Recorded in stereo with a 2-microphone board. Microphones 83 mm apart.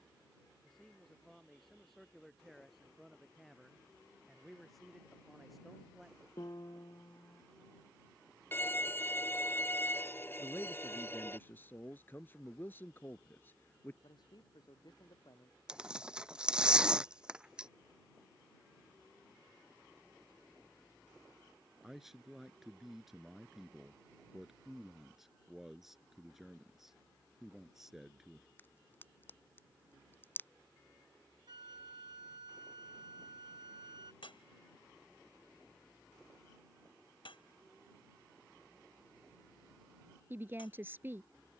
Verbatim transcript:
The scene was upon the semicircular terrace in front of the cavern, and we were seated upon a stone platform. The latest of these ambitious souls comes from the Wilson coal pits, which... But his feet were so different to Fleming. I should like to be to my people what Uhland was to the Germans, he once said to a He began to speak.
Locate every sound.
0.6 s a man speaking: centre (ahead or behind)
6.4 s a piano: 50° left (ahead or behind)
8.5 s a violin: 25° left (ahead or behind)
10.4 s a man speaking: 25° left (ahead or behind)
14.0 s a man speaking: 55° left (ahead or behind)
15.7 s tearing paper: 10° right (ahead or behind)
21.8 s a man speaking: 5° right (ahead or behind)
28.6 s a crack: 25° left (ahead or behind)
31.5 s a flute: 60° right (ahead or behind)
34.2 s hammering: 80° left
40.3 s a woman speaking: 25° right (ahead or behind)